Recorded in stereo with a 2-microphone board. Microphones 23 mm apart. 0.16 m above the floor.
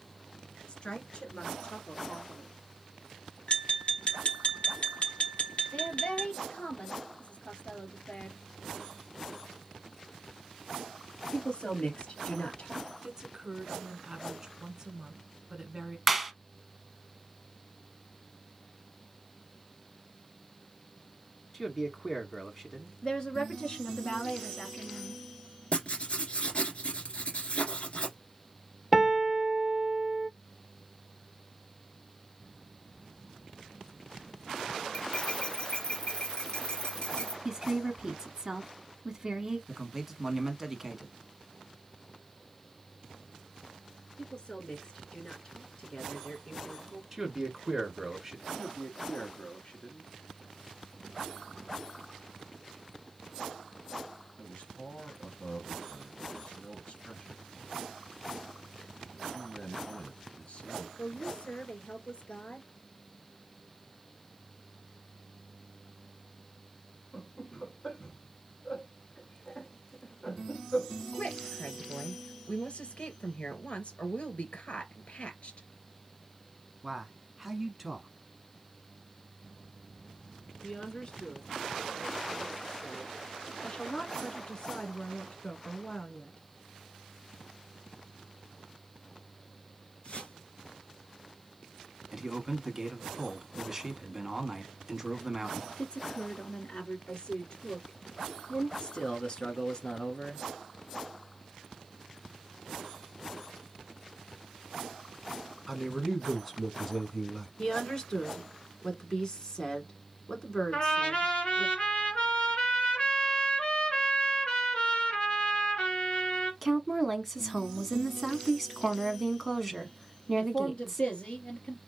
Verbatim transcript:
Striped chipmunk chocolate coffee. They're very common, Missus Costello declared. People so mixed do not talk. It's occurred on an average once a month, but it varied. She would be a queer girl if she didn't. There was a repetition of the ballet this afternoon. History repeats itself with variation. The completed monument dedicated. People so mixed do not talk together. They're irritable. She would be a queer girl if she didn't. She would be a queer girl if she didn't. It was far above no expression. And then on it, will you serve a helpless God? Quick, cried the boy. We must escape from here at once, or we'll be caught and patched. Why, how you talk? He understood. I shall not try to decide where I want to go for a while yet. And he opened the gate of the fold where the sheep had been all night and drove them out. It's occurred on an average. I see. Look. And still, the struggle was not over. I never knew goats milk was anything like. He understood what the beasts said, what the birds said. What... Count Marlanx's home was in the southeast corner of the enclosure, near the gates. Busy and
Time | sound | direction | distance
0.7 | a woman speaking | 40° left (ahead or behind) | 1.6 m
3.5 | tapping | 50° left (ahead or behind) | 2 m
5.7 | a woman speaking | 60° left (ahead or behind) | 3 m
11.3 | a woman speaking | 60° left (ahead or behind) | 3 m
13.0 | a woman speaking | 35° right (ahead or behind) | 1.4 m
16.1 | a clap | centre (ahead or behind) | 0.8 m
21.5 | a man speaking | 5° left (ahead or behind) | 1.0 m
23.0 | a woman speaking | 35° left (ahead or behind) | 1.8 m
25.7 | writing | 55° left (ahead or behind) | 2.5 m
28.9 | a piano | 5° left (ahead or behind) | 0.7 m
34.9 | cutlery clinking | 50° left (ahead or behind) | 1.6 m
37.5 | a woman speaking | 25° right (ahead or behind) | 1.1 m
39.7 | a man speaking | 15° right (ahead or behind) | 1.1 m
44.2 | a woman speaking | 40° left (ahead or behind) | 2 m
47.1 | a man speaking | 5° right (ahead or behind) | 1.9 m
48.5 | a man speaking | 50° left (ahead or behind) | 1.9 m
54.4 | a man speaking | 50° left (ahead or behind) | 3 m
61.0 | a woman speaking | 55° left (ahead or behind) | 2.5 m
67.1 | laughter | 35° left (ahead or behind) | 1.2 m
71.1 | a woman speaking | 60° left (ahead or behind) | 2.5 m
76.8 | a man speaking | 10° right (ahead or behind) | 1.3 m
80.6 | a woman speaking | 35° left (ahead or behind) | 1.7 m
83.6 | a woman speaking | 35° left (ahead or behind) | 1.4 m
90.0 | a whoosh | 50° left (ahead or behind) | 2.5 m
92.1 | a man speaking | 20° right (ahead or behind) | 1.0 m
95.8 | a woman speaking | 45° left (ahead or behind) | 2 m
97.1 | a woman speaking | 50° left (ahead or behind) | 2.5 m
98.8 | a man speaking | 45° left (ahead or behind) | 1.9 m
105.7 | a man speaking | 5° left (ahead or behind) | 1.2 m
107.6 | a woman speaking | 30° left (ahead or behind) | 1.7 m
110.7 | a trumpet | 45° left (ahead or behind) | 2 m
116.6 | a woman speaking | 5° left (ahead or behind) | 1.0 m
120.3 | a man speaking | 55° left (ahead or behind) | 2.5 m